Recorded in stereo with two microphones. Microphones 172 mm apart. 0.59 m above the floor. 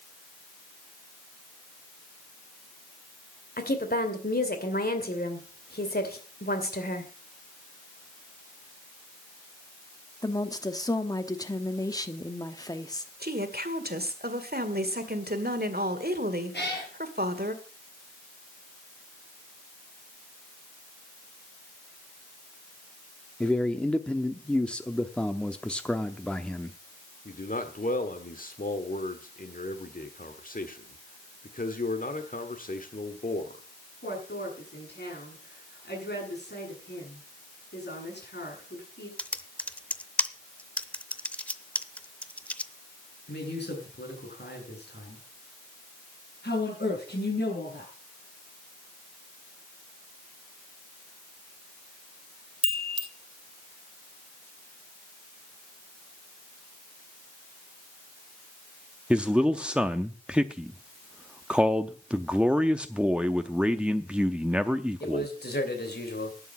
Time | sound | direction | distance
3.6 | a woman speaking | 65° left (ahead or behind) | 2.5 m
10.2 | a woman speaking | 20° left (ahead or behind) | 1.1 m
13.2 | a woman speaking | 65° right (ahead or behind) | 1.8 m
16.5 | a cat meowing | 90° left | 6.5 m
23.4 | a man speaking | 5° left (ahead or behind) | 0.8 m
27.2 | a man speaking | 55° left (ahead or behind) | 1.4 m
34.0 | a woman speaking | 80° left | 7.5 m
39.2 | typing on a keyboard | 10° left (ahead or behind) | 0.6 m
43.3 | a man speaking | 80° left | 6 m
46.4 | a woman speaking | 75° left (ahead or behind) | 7 m
52.6 | a chime | 30° right (ahead or behind) | 0.8 m
59.1 | a man speaking | 5° right (ahead or behind) | 0.6 m
65.0 | a man speaking | 70° left (ahead or behind) | 3 m